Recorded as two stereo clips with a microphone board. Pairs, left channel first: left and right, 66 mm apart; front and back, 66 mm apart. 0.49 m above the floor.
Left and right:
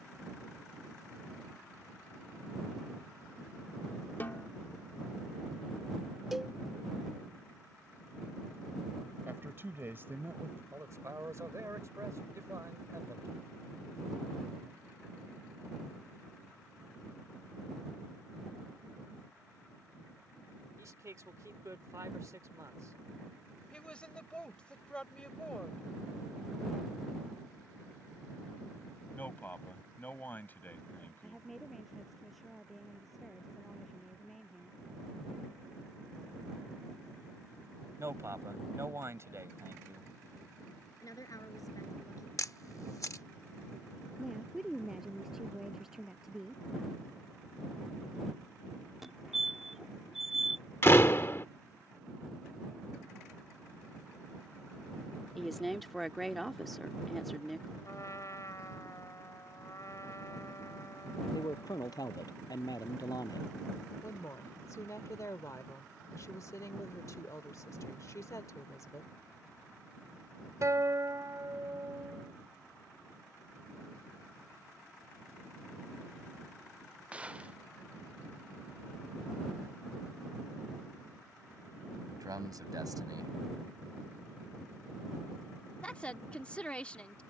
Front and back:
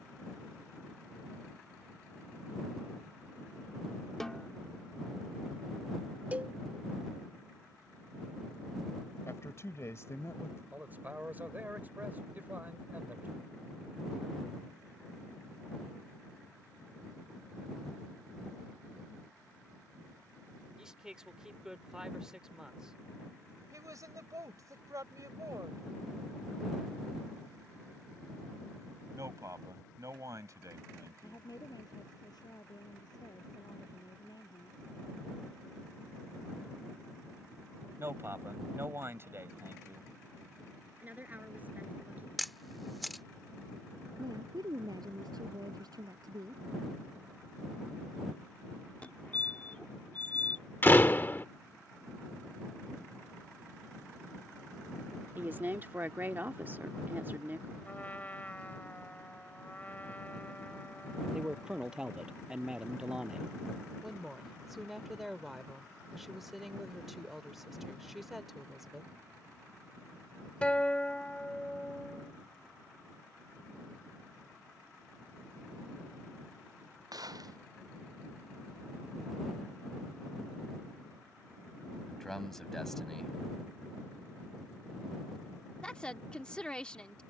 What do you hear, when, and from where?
4.2 s a snare drum: 80° left
6.3 s a cowbell: 170° right
9.3 s a man speaking: 40° right
10.7 s a man speaking: 120° right
20.8 s a man speaking: 100° right
23.7 s a woman speaking: 165° left
29.1 s a man speaking: 150° left
31.2 s a woman speaking: straight ahead
38.0 s a man speaking: 130° right
41.0 s a woman speaking: 115° left
42.4 s a camera shutter: 90° left
44.2 s a woman speaking: 175° right
49.0 s a fire alarm: 10° right
50.8 s a door slam: 50° left
55.4 s a woman speaking: 175° left
57.8 s a trumpet: 65° left
61.3 s a man speaking: 105° left
64.0 s a woman speaking: 95° left
70.6 s a guitar: 70° right
77.1 s a gunshot: 160° right
82.1 s a man speaking: 85° right
85.8 s a woman speaking: 50° left